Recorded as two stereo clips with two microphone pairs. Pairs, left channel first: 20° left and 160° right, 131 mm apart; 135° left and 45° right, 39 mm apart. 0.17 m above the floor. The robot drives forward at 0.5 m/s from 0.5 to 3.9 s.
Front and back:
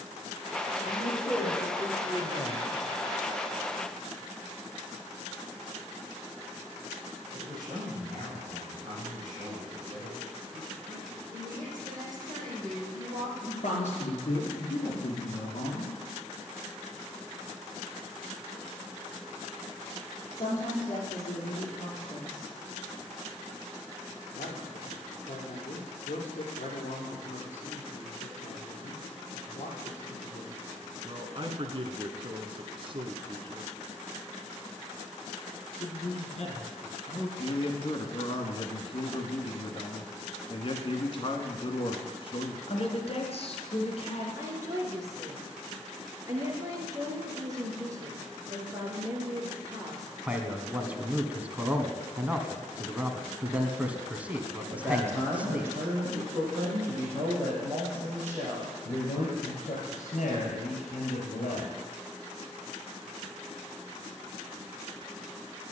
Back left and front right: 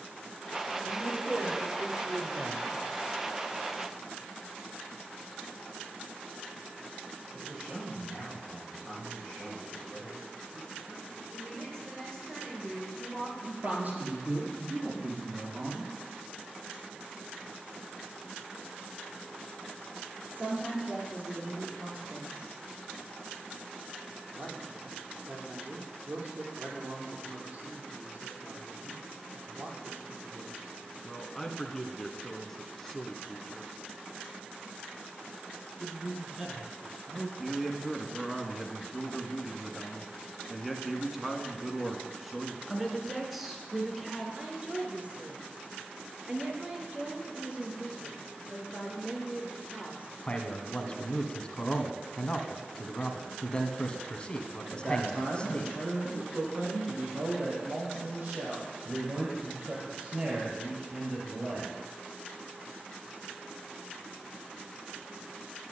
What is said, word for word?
Sometimes that's a really process. Well, I forgive your killing of silly people. I hope you and good for our having school for duty with them. And yet they retire in good order. So under the decks with the cat, I enjoy this thing. And yet my enjoyment is increasing, but by the memory of the past. Pyro once removed his cologne and offered to the robber, who then first perceived what was hanging on his sleeve. The tournament was proclaimed to be held at Mont Saint-Michel. We wanted to construct a snare at each end of the leg.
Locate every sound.
0.8 s a man speaking: 30° right, 4.5 m; by 2.8 s 40° right, 4 m
7.3 s a man speaking: 100° right, 8 m
11.3 s a woman speaking: 100° right, 7 m
13.4 s a man speaking: 10° right, 4 m
20.4 s a woman speaking: 10° right, 4.5 m
24.3 s a man speaking: 10° right, 5 m
31.0 s a man speaking: 145° right, 1.7 m
35.8 s a man speaking: 30° left, 3 m
37.4 s a man speaking: 40° left, 1.8 m
42.7 s a woman speaking: 40° left, 2 m
44.4 s a woman speaking: 95° right, 3 m
50.3 s a man speaking: 140° left, 1.5 m
54.7 s a man speaking: 85° right, 7 m
58.9 s a man speaking: 5° left, 3.5 m